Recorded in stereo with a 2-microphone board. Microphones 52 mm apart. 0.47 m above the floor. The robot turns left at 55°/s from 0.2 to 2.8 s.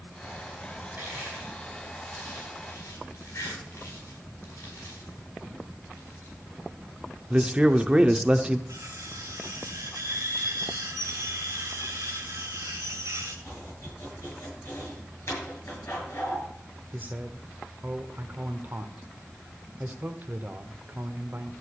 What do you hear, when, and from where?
1.0 s crushing: 40° right (ahead or behind), 4.5 m; by 6.4 s 55° left (ahead or behind), 4.5 m
7.3 s a man speaking: 20° right (ahead or behind), 0.8 m
8.7 s cutlery clinking: 70° right (ahead or behind), 2.0 m
13.4 s chopping: 50° left (ahead or behind), 7.5 m
16.9 s a man speaking: 35° right (ahead or behind), 1.1 m